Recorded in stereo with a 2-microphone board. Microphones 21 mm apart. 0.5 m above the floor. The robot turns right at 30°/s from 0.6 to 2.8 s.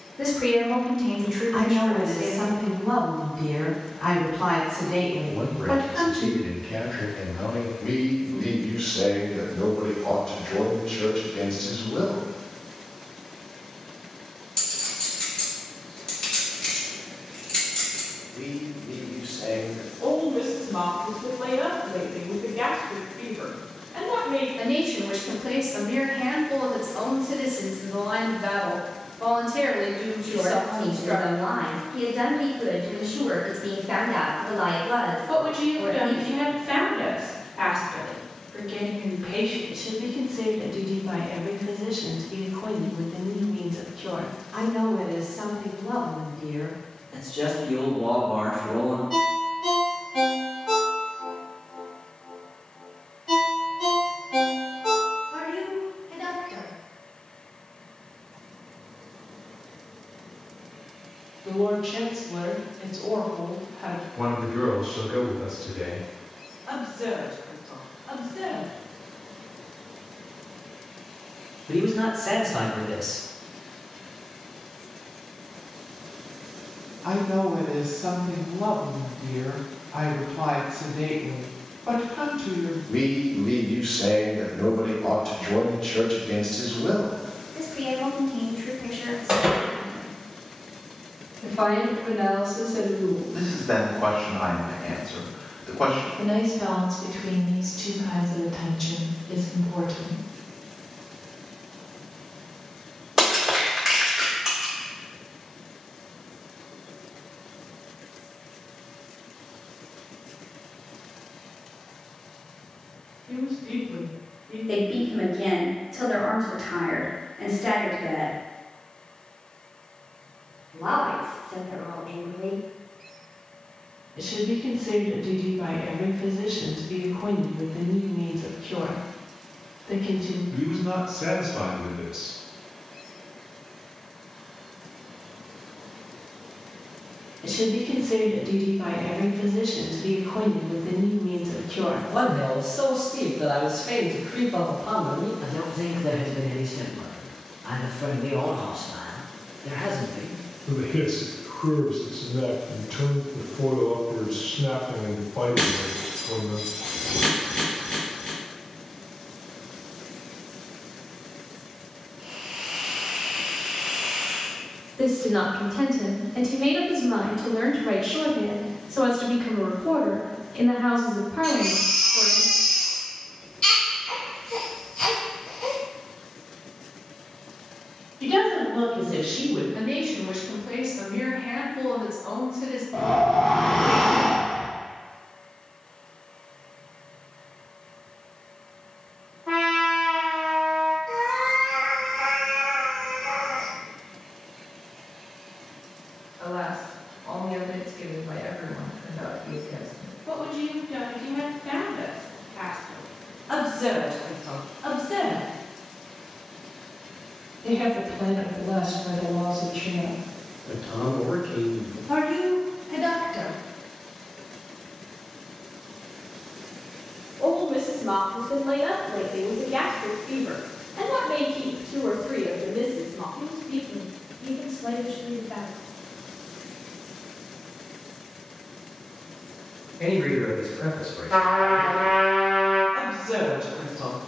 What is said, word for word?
This preamble contains a true I know it is statement. something lovely, dear, I replied sedately. One But friend couldn't you... succeeded in capturing him moaning, "Me, me, you say that nobody ought to join the church against his will." Me, me, you say that... Old Missus Mop has been laid up lately with a gastric fever, and that made... A nation which can place a mere handful of its own citizens in the line of battle voluntarily doomed to self-destruct. Lie. He had done what he could to ensure its being found out who the lie was. What would you have done if you hadn't found us? Asked Billy. Forgetting a new patient should be considered a duty by every physician to be acquainted with the new means of cure. I know it is something lovely, dear. It's just the old Wabash rolling. Are you a doctor? The Lord Chancellor, its oracle, had... One of the girls shall go with us today. Absurd, Christophe. Absurd. But he was not satisfied with this. I know it is something lovely, dear, I replied sedately. But come to your... Me, me, you saying that nobody ought to join the church against his will. This preamble contains a true picture of the state of England. Defiant of analysis and rule. This is then the question I am to answer. The question... The nice balance between these two kinds of attention is important. He was deeply... deeply... They beat him again, till their arms were tired, and staggered to bed. Lies, said the Earl angrily. It should be considered a duty by every physician to be acquainted with the new means of cure. They continued. But he was not satisfied with this. It should be considered a duty by every physician to be acquainted with the new means of cure. One hill is so steep that I was fain to creep up upon them. I don't think there has been any simpler. I'm a friendly or hostile. There hasn't been. With a hiss, it curves its neck and turns the foil upwards, snapping and fighting between them. This did not content him, and he made up his mind to learn to write shorthand so as to become a reporter in the Houses of Parliament. For It doesn't look as if she would... A nation which can place a mere handful of its own citizens... Alas, all the evidence given by everyone turned out to be against him. What would you have done if you hadn't found us? Asked Billy. Absurd, Christophe. Absurd. They have the planet blessed by the laws of chance. But Tom overcame. Are you a doctor? Old Missus Mop has been laid up lately with a gastric fever, and that may keep two or three of the Misses Mop from speaking even slavishly about it. Any reader of this preface breaks. Absurd, Christophe.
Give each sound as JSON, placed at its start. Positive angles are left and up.
{"t": 0.2, "sound": "a woman speaking", "azimuth_deg": 165, "distance_m": 1.1}
{"t": 1.5, "sound": "a woman speaking", "azimuth_deg": 65, "distance_m": 1.9}
{"t": 5.3, "sound": "a man speaking", "side_deg": 10, "distance_m": 0.9}
{"t": 7.8, "sound": "a man speaking", "side_deg": 45, "distance_m": 1.0}
{"t": 14.6, "sound": "a clink", "side_deg": 40, "distance_m": 0.9}
{"t": 18.3, "sound": "a man speaking", "side_deg": 30, "distance_m": 0.8}
{"t": 20.0, "sound": "a woman speaking", "side_deg": -40, "distance_m": 1.1}
{"t": 24.6, "sound": "a woman speaking", "side_deg": -15, "distance_m": 0.7}
{"t": 30.3, "sound": "a woman speaking", "side_deg": -20, "distance_m": 0.7}
{"t": 35.3, "sound": "a woman speaking", "side_deg": -20, "distance_m": 1.6}
{"t": 39.7, "sound": "a woman speaking", "side_deg": -20, "distance_m": 0.7}
{"t": 44.5, "sound": "a woman speaking", "side_deg": -15, "distance_m": 1.0}
{"t": 47.1, "sound": "a man speaking", "side_deg": 25, "distance_m": 1.3}
{"t": 49.1, "sound": "a ringtone", "side_deg": 0, "distance_m": 1.8}
{"t": 55.3, "sound": "a woman speaking", "side_deg": 40, "distance_m": 1.3}
{"t": 61.4, "sound": "a woman speaking", "side_deg": 0, "distance_m": 0.7}
{"t": 64.2, "sound": "a man speaking", "side_deg": -20, "distance_m": 1.6}
{"t": 66.7, "sound": "a woman speaking", "side_deg": -30, "distance_m": 1.2}
{"t": 71.7, "sound": "a man speaking", "side_deg": 10, "distance_m": 0.9}
{"t": 77.0, "sound": "a woman speaking", "side_deg": -35, "distance_m": 0.9}
{"t": 82.9, "sound": "a man speaking", "side_deg": 30, "distance_m": 0.7}
{"t": 87.5, "sound": "a woman speaking", "side_deg": 20, "distance_m": 0.9}
{"t": 89.3, "sound": "a door slam", "side_deg": -45, "distance_m": 0.8}
{"t": 91.4, "sound": "a woman speaking", "side_deg": -5, "distance_m": 2.0}
{"t": 93.3, "sound": "a man speaking", "side_deg": 35, "distance_m": 1.1}
{"t": 96.2, "sound": "a woman speaking", "side_deg": 10, "distance_m": 0.7}
{"t": 103.2, "sound": "crushing", "side_deg": -15, "distance_m": 1.6}
{"t": 113.3, "sound": "a woman speaking", "side_deg": 0, "distance_m": 1.9}
{"t": 114.7, "sound": "a woman speaking", "side_deg": -10, "distance_m": 0.9}
{"t": 120.7, "sound": "a woman speaking", "side_deg": -5, "distance_m": 1.0}
{"t": 124.2, "sound": "a woman speaking", "side_deg": -15, "distance_m": 1.6}
{"t": 130.5, "sound": "a man speaking", "side_deg": -25, "distance_m": 0.8}
{"t": 137.4, "sound": "a woman speaking", "side_deg": 15, "distance_m": 0.6}
{"t": 142.1, "sound": "a man speaking", "side_deg": 10, "distance_m": 0.8}
{"t": 145.4, "sound": "a man speaking", "side_deg": -20, "distance_m": 1.4}
{"t": 150.7, "sound": "a man speaking", "side_deg": 30, "distance_m": 1.7}
{"t": 155.6, "sound": "breaking glass", "side_deg": 75, "distance_m": 1.6}
{"t": 162.2, "sound": "a hiss", "side_deg": -45, "distance_m": 0.6}
{"t": 165.0, "sound": "a woman speaking", "side_deg": -15, "distance_m": 1.7}
{"t": 171.4, "sound": "a baby crying", "side_deg": 75, "distance_m": 1.3}
{"t": 178.2, "sound": "a woman speaking", "side_deg": 50, "distance_m": 1.5}
{"t": 179.7, "sound": "a woman speaking", "side_deg": -45, "distance_m": 1.6}
{"t": 182.9, "sound": "a whoosh", "side_deg": 30, "distance_m": 0.7}
{"t": 189.5, "sound": "a trumpet", "side_deg": -40, "distance_m": 0.9}
{"t": 191.1, "sound": "a cat meowing", "side_deg": 35, "distance_m": 1.1}
{"t": 196.4, "sound": "a woman speaking", "side_deg": 5, "distance_m": 1.5}
{"t": 200.3, "sound": "a woman speaking", "side_deg": 15, "distance_m": 0.7}
{"t": 203.5, "sound": "a woman speaking", "side_deg": -15, "distance_m": 1.1}
{"t": 207.6, "sound": "a woman speaking", "side_deg": 0, "distance_m": 1.9}
{"t": 210.7, "sound": "a man speaking", "side_deg": -50, "distance_m": 1.0}
{"t": 212.1, "sound": "a woman speaking", "side_deg": -20, "distance_m": 1.1}
{"t": 217.4, "sound": "a woman speaking", "side_deg": -40, "distance_m": 1.6}
{"t": 223.4, "sound": "a woman speaking", "side_deg": 25, "distance_m": 0.7}
{"t": 230.0, "sound": "a man speaking", "side_deg": 40, "distance_m": 1.6}
{"t": 231.3, "sound": "a trumpet", "side_deg": -40, "distance_m": 1.6}
{"t": 232.9, "sound": "a woman speaking", "side_deg": -40, "distance_m": 0.8}